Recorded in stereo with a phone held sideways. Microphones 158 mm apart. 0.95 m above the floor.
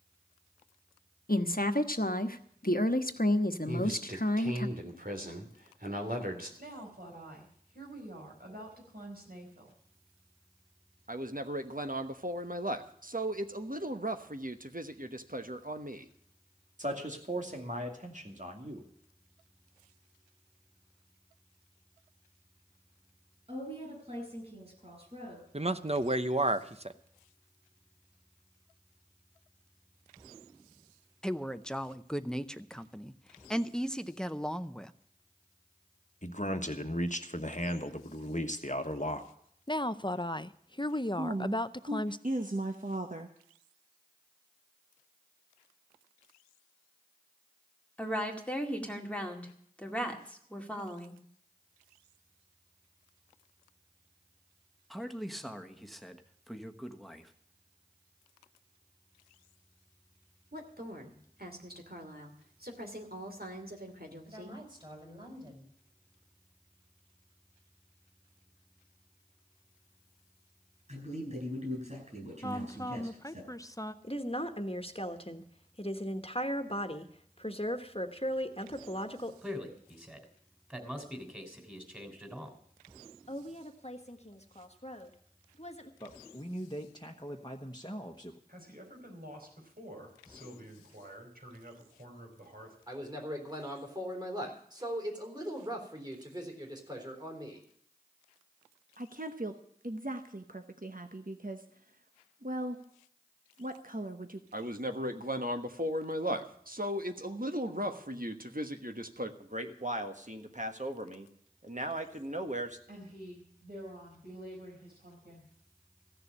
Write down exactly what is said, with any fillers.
In savage life, the early spring is the He was most trying time. detained in prison, and a letter to Now, thought I, here we are, about to climb Snæfell. I was never at Glenarm before in my life, so it's a little rough for you to visit your displeasure on me. Such as forcing my attentions on you. Oh, we had a place in King's Cross Road. We must know where you are, he said. They were a jolly, good-natured company, and easy to get along with. He grunted and reached for the handle that would release the outer lock. Now, thought I, here we are, hmm. about to climb... Who is my father? Arrived there, he turned round. The rats were following. Heartily sorry, he said, for your good wife. What thorn? Asked Mister Carlyle, suppressing all signs of incredulity. I might starve in London. I believe that he would do exactly what you now suggest. It is not a mere skeleton. It is an entire body, preserved for a purely anthropological... Clearly, he said. That must be the case if he has changed at all. Oh, we had a place in King's Cross Road. It wasn't... But we knew they'd tackle it by themselves. It... Has he ever been lost before? Sylvia inquired, turning up a corner of the hearth. I was never at Glenarm before in my life, so it's a little rough for you to visit your displeasure on me. I can't feel exactly perfectly happy because, well, what color would you... I was never at Glenarm before in my life, so it's a little rough for you to visit your displeasure. A great while seemed to pass over me, and now I could nowhere... And he, thereon, belaboring his pumpkin.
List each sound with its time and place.
1.3 s a woman speaking: 70° left (ahead or behind), 1.0 m
3.7 s a man speaking: 70° right (ahead or behind), 3 m
6.6 s a woman speaking: 75° right (ahead or behind), 5 m
11.1 s a man speaking: 60° right (ahead or behind), 1.1 m
16.8 s a man speaking: 55° right (ahead or behind), 2.5 m
23.5 s a woman speaking: 40° right (ahead or behind), 7.5 m
25.5 s a man speaking: 40° right (ahead or behind), 0.7 m
31.2 s a woman speaking: 5° left (ahead or behind), 0.6 m
36.2 s a man speaking: 50° left (ahead or behind), 1.3 m
39.7 s a woman speaking: 30° left (ahead or behind), 0.5 m
41.2 s a woman speaking: 60° right (ahead or behind), 1.1 m
48.0 s a woman speaking: 10° left (ahead or behind), 2 m
54.9 s a man speaking: centre (ahead or behind), 1.2 m
60.5 s a woman speaking: 80° right, 2.5 m
64.2 s a woman speaking: 30° right (ahead or behind), 5 m
70.9 s a man speaking: 50° right (ahead or behind), 10 m
72.4 s a woman speaking: 20° left (ahead or behind), 0.6 m
74.0 s a woman speaking: 40° left (ahead or behind), 1.3 m
79.4 s a man speaking: 10° right (ahead or behind), 3 m
83.3 s a woman speaking: 45° left (ahead or behind), 1.5 m
86.0 s a man speaking: 25° left (ahead or behind), 1.0 m
88.5 s a man speaking: 70° right (ahead or behind), 5 m
92.9 s a man speaking: 25° right (ahead or behind), 3.5 m
99.0 s a woman speaking: 65° right (ahead or behind), 1.0 m
104.5 s a man speaking: 65° right (ahead or behind), 1.4 m
109.4 s a man speaking: 50° right (ahead or behind), 1.6 m
112.9 s a woman speaking: 85° right, 5 m